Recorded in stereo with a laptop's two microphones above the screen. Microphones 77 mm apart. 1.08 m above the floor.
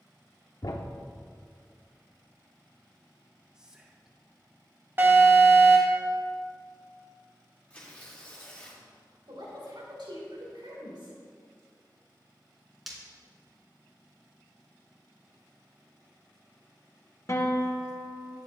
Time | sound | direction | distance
0.6 | a thud | 55° left (ahead or behind) | 0.9 m
3.5 | whispering | 10° right (ahead or behind) | 1.1 m
5.0 | an alarm | 25° right (ahead or behind) | 2.0 m
7.7 | tearing paper | 15° left (ahead or behind) | 2.5 m
9.3 | a woman speaking | 85° right | 3.5 m
12.9 | breaking glass | centre (ahead or behind) | 3 m
17.3 | a guitar | 35° left (ahead or behind) | 0.9 m